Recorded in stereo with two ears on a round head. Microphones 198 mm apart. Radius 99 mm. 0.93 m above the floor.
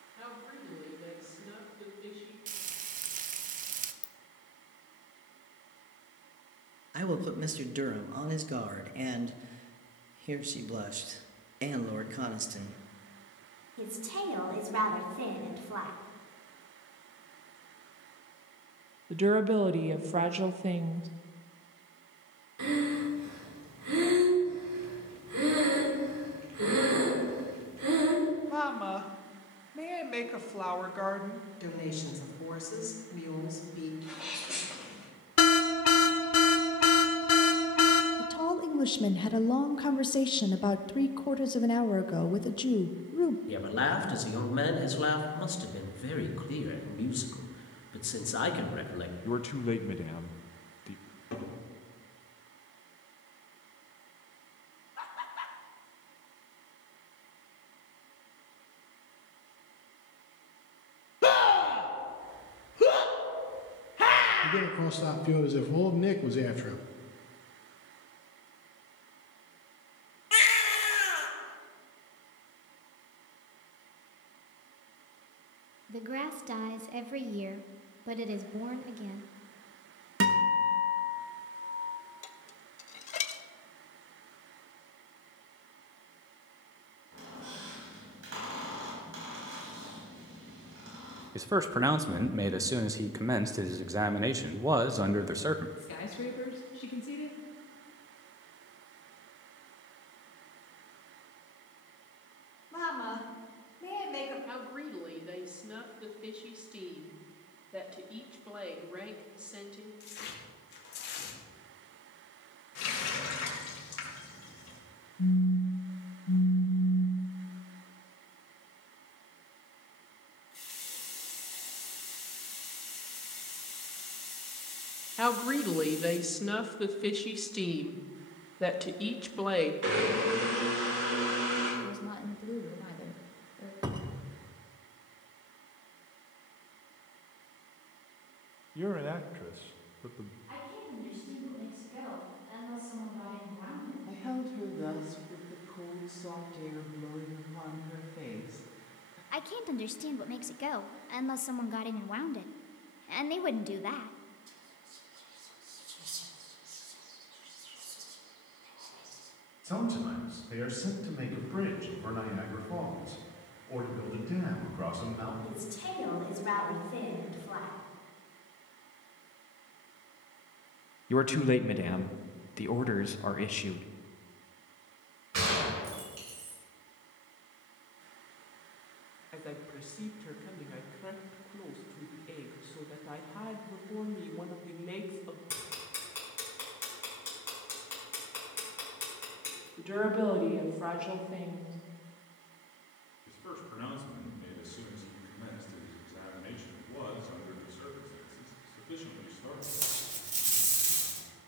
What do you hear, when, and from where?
0.2 s a woman speaking: 30° right (ahead or behind), 4 m
2.5 s frying: 35° right (ahead or behind), 0.6 m
4.0 s a ringtone: 20° left (ahead or behind), 0.5 m
6.9 s a man speaking: 35° right (ahead or behind), 0.7 m
13.8 s a woman speaking: 80° right, 1.9 m
19.1 s a woman speaking: 30° right (ahead or behind), 0.5 m
22.6 s breathing: 85° right, 2.0 m
28.5 s a woman speaking: centre (ahead or behind), 1.3 m
31.6 s a woman speaking: 60° left (ahead or behind), 2.5 m
34.0 s a sneeze: 5° right (ahead or behind), 6.5 m
35.4 s an alarm: 70° left (ahead or behind), 1.6 m
38.2 s a woman speaking: 20° left (ahead or behind), 0.7 m
43.5 s a man speaking: 55° left (ahead or behind), 1.5 m
49.2 s a man speaking: 30° left (ahead or behind), 0.5 m
51.1 s a cupboard door: 55° left (ahead or behind), 3.5 m
55.0 s laughter: 80° left, 1.8 m
61.2 s a scream: 45° left (ahead or behind), 0.7 m
64.4 s a man speaking: 50° left (ahead or behind), 0.7 m
70.3 s a baby crying: 30° left (ahead or behind), 1.2 m
75.9 s a woman speaking: 35° right (ahead or behind), 0.7 m
80.2 s a guitar: 60° right (ahead or behind), 1.1 m
82.2 s dishes clattering: 35° left (ahead or behind), 0.6 m
87.1 s a squeak: 60° right (ahead or behind), 3.5 m
91.3 s a man speaking: 15° right (ahead or behind), 0.6 m
95.8 s a man speaking: 65° left (ahead or behind), 1.4 m
102.7 s a woman speaking: 15° left (ahead or behind), 3 m
104.5 s a woman speaking: 5° right (ahead or behind), 1.7 m
110.0 s tearing paper: 50° left (ahead or behind), 1.8 m
112.8 s a running tap: 80° left, 3 m
115.2 s a phone buzzing: 70° left (ahead or behind), 2.5 m
120.5 s a running tap: centre (ahead or behind), 3.5 m
125.2 s a woman speaking: centre (ahead or behind), 1.0 m
129.8 s a blender: 55° right (ahead or behind), 3.5 m
131.8 s a woman speaking: 20° left (ahead or behind), 1.2 m
133.8 s a cupboard door: 20° right (ahead or behind), 0.8 m
138.8 s a man speaking: 10° right (ahead or behind), 0.8 m
140.5 s a woman speaking: 35° right (ahead or behind), 7 m
144.1 s a woman speaking: 5° left (ahead or behind), 1.8 m
149.3 s a woman speaking: 35° left (ahead or behind), 0.5 m
154.5 s whispering: 65° right (ahead or behind), 2.5 m
159.6 s a man speaking: 15° right (ahead or behind), 4 m
165.4 s a woman speaking: 50° left (ahead or behind), 6 m
171.1 s a man speaking: 35° left (ahead or behind), 0.8 m
175.3 s a gunshot: 85° right, 4 m
179.3 s a woman speaking: 5° left (ahead or behind), 1.5 m
185.5 s ticking: 10° left (ahead or behind), 5 m
189.8 s a woman speaking: 5° right (ahead or behind), 2.5 m
193.3 s a man speaking: 70° left (ahead or behind), 2.5 m
199.6 s tape being pulled: 35° right (ahead or behind), 2.5 m